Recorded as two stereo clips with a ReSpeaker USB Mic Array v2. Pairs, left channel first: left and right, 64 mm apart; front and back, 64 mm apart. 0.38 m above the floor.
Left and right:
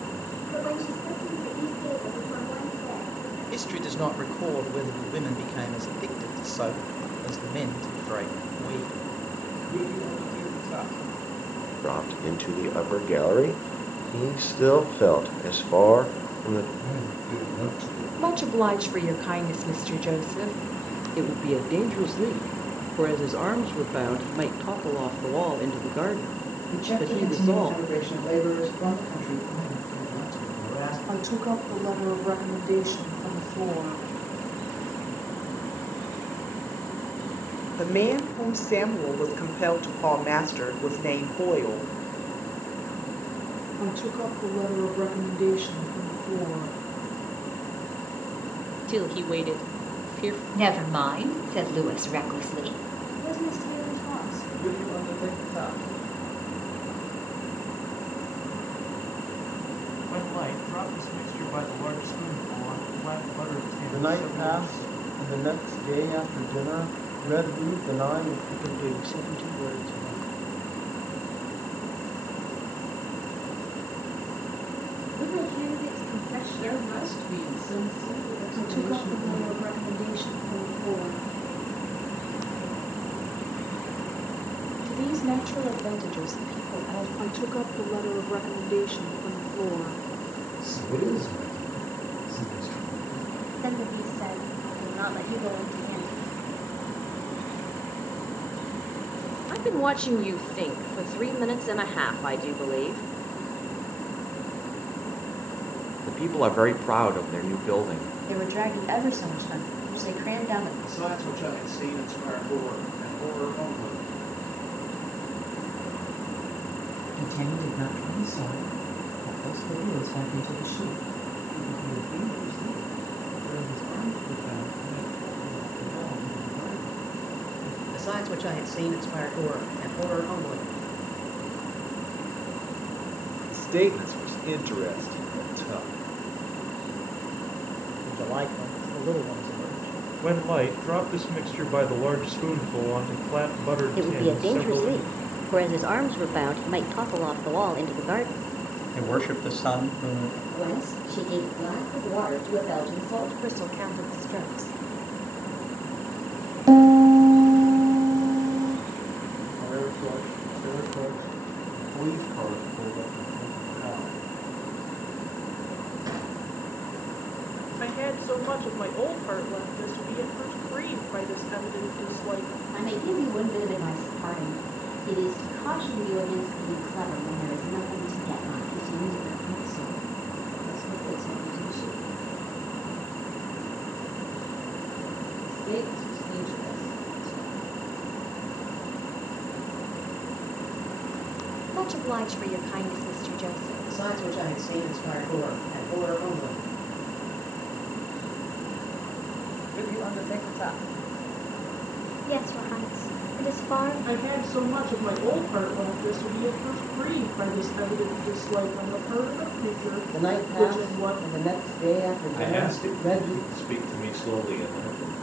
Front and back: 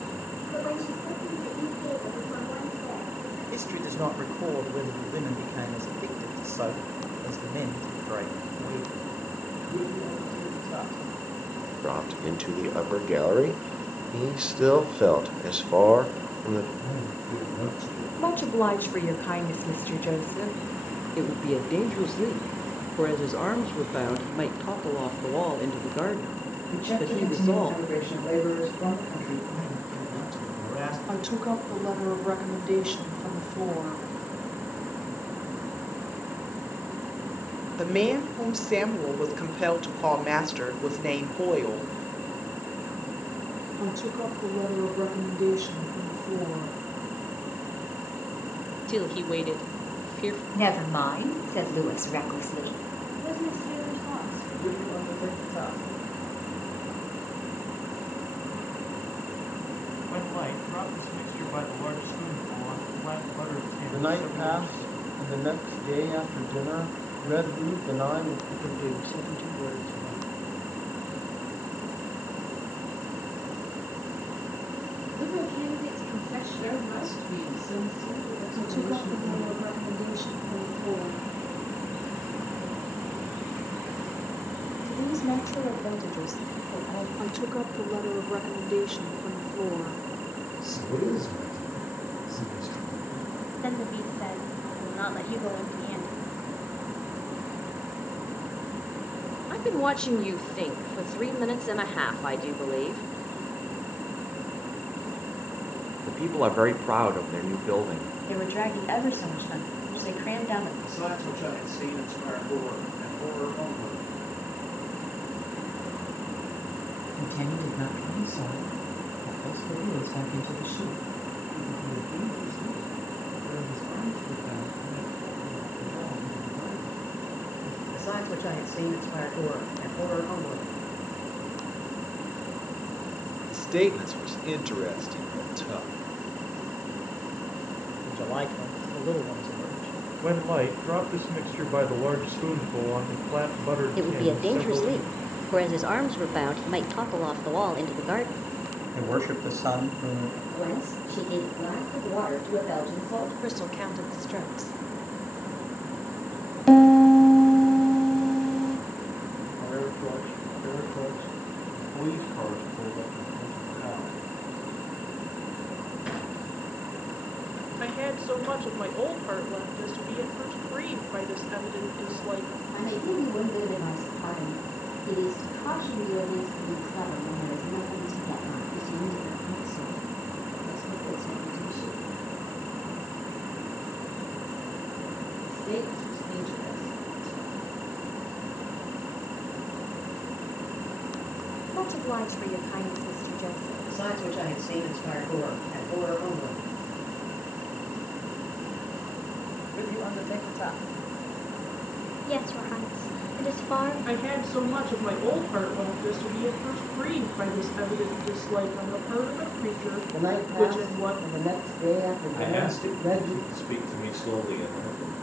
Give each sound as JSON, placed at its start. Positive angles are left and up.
{"t": 0.5, "sound": "a woman speaking", "azimuth_deg": 45, "distance_m": 5.0}
{"t": 3.5, "sound": "a man speaking", "azimuth_deg": -175, "distance_m": 1.5}
{"t": 9.7, "sound": "a man speaking", "azimuth_deg": -170, "distance_m": 6.5}
{"t": 11.8, "sound": "a man speaking", "azimuth_deg": 120, "distance_m": 1.1}
{"t": 16.8, "sound": "a man speaking", "azimuth_deg": 20, "distance_m": 7.0}
{"t": 18.2, "sound": "a woman speaking", "azimuth_deg": -25, "distance_m": 1.4}
{"t": 21.2, "sound": "a woman speaking", "azimuth_deg": -40, "distance_m": 0.9}
{"t": 26.7, "sound": "a man speaking", "azimuth_deg": 60, "distance_m": 8.0}
{"t": 29.5, "sound": "a man speaking", "azimuth_deg": 95, "distance_m": 4.0}
{"t": 31.1, "sound": "a woman speaking", "azimuth_deg": -105, "distance_m": 2.5}
{"t": 37.8, "sound": "a woman speaking", "azimuth_deg": 105, "distance_m": 1.3}
{"t": 43.8, "sound": "a woman speaking", "azimuth_deg": -155, "distance_m": 5.0}
{"t": 48.9, "sound": "a woman speaking", "azimuth_deg": -50, "distance_m": 0.8}
{"t": 50.5, "sound": "a woman speaking", "azimuth_deg": -25, "distance_m": 1.9}
{"t": 53.1, "sound": "a woman speaking", "azimuth_deg": 125, "distance_m": 3.0}
{"t": 54.6, "sound": "a man speaking", "azimuth_deg": 30, "distance_m": 2.0}
{"t": 60.1, "sound": "a man speaking", "azimuth_deg": 50, "distance_m": 2.5}
{"t": 63.9, "sound": "a man speaking", "azimuth_deg": -130, "distance_m": 2.0}
{"t": 68.5, "sound": "a man speaking", "azimuth_deg": -30, "distance_m": 1.1}
{"t": 75.1, "sound": "a woman speaking", "azimuth_deg": -140, "distance_m": 5.0}
{"t": 76.6, "sound": "a woman speaking", "azimuth_deg": 30, "distance_m": 7.0}
{"t": 78.5, "sound": "a woman speaking", "azimuth_deg": -160, "distance_m": 5.5}
{"t": 84.8, "sound": "a woman speaking", "azimuth_deg": -10, "distance_m": 1.6}
{"t": 87.2, "sound": "a woman speaking", "azimuth_deg": 115, "distance_m": 0.8}
{"t": 90.6, "sound": "a man speaking", "azimuth_deg": 10, "distance_m": 6.0}
{"t": 93.6, "sound": "a woman speaking", "azimuth_deg": -60, "distance_m": 2.0}
{"t": 99.5, "sound": "a woman speaking", "azimuth_deg": 45, "distance_m": 1.0}
{"t": 106.1, "sound": "a man speaking", "azimuth_deg": 155, "distance_m": 0.9}
{"t": 108.3, "sound": "a woman speaking", "azimuth_deg": -50, "distance_m": 2.0}
{"t": 110.8, "sound": "a man speaking", "azimuth_deg": 50, "distance_m": 7.5}
{"t": 117.2, "sound": "a woman speaking", "azimuth_deg": 50, "distance_m": 2.0}
{"t": 121.5, "sound": "a woman speaking", "azimuth_deg": -145, "distance_m": 6.0}
{"t": 127.9, "sound": "a man speaking", "azimuth_deg": 0, "distance_m": 1.6}
{"t": 133.5, "sound": "a man speaking", "azimuth_deg": -110, "distance_m": 1.1}
{"t": 138.1, "sound": "a man speaking", "azimuth_deg": -65, "distance_m": 1.0}
{"t": 140.2, "sound": "a man speaking", "azimuth_deg": -160, "distance_m": 1.2}
{"t": 144.0, "sound": "a woman speaking", "azimuth_deg": -115, "distance_m": 0.9}
{"t": 148.9, "sound": "a man speaking", "azimuth_deg": 165, "distance_m": 2.0}
{"t": 150.5, "sound": "a woman speaking", "azimuth_deg": 50, "distance_m": 7.5}
{"t": 153.4, "sound": "a woman speaking", "azimuth_deg": -95, "distance_m": 1.6}
{"t": 156.7, "sound": "a piano", "azimuth_deg": -85, "distance_m": 1.6}
{"t": 159.6, "sound": "a man speaking", "azimuth_deg": -55, "distance_m": 2.5}
{"t": 166.1, "sound": "a sliding door", "azimuth_deg": -105, "distance_m": 2.5}
{"t": 167.8, "sound": "a woman speaking", "azimuth_deg": 125, "distance_m": 1.4}
{"t": 172.7, "sound": "a woman speaking", "azimuth_deg": -5, "distance_m": 2.5}
{"t": 178.7, "sound": "a woman speaking", "azimuth_deg": 50, "distance_m": 5.5}
{"t": 185.5, "sound": "a man speaking", "azimuth_deg": 65, "distance_m": 5.0}
{"t": 191.7, "sound": "a woman speaking", "azimuth_deg": -10, "distance_m": 1.6}
{"t": 193.8, "sound": "a man speaking", "azimuth_deg": 65, "distance_m": 6.5}
{"t": 199.7, "sound": "a man speaking", "azimuth_deg": 35, "distance_m": 1.9}
{"t": 202.3, "sound": "a woman speaking", "azimuth_deg": 60, "distance_m": 1.7}
{"t": 204.1, "sound": "a woman speaking", "azimuth_deg": -105, "distance_m": 3.5}
{"t": 210.1, "sound": "a man speaking", "azimuth_deg": 170, "distance_m": 2.0}
{"t": 212.3, "sound": "a man speaking", "azimuth_deg": 35, "distance_m": 8.0}